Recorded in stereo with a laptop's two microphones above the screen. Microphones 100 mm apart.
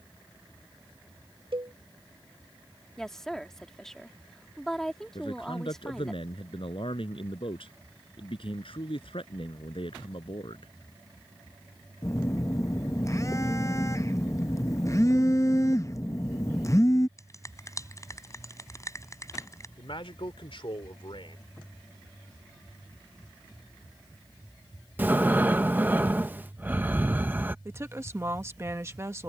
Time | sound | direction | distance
1.5 | a cowbell | 65° right (ahead or behind) | ?
3.0 | a woman speaking | 5° left (ahead or behind) | ?
5.2 | a man speaking | 65° left (ahead or behind) | ?
12.0 | a phone buzzing | 35° left (ahead or behind) | ?
17.2 | a finger snap | 35° left (ahead or behind) | ?
19.8 | a man speaking | 65° left (ahead or behind) | ?
25.0 | breathing | 20° right (ahead or behind) | ?
27.6 | a woman speaking | 30° right (ahead or behind) | ?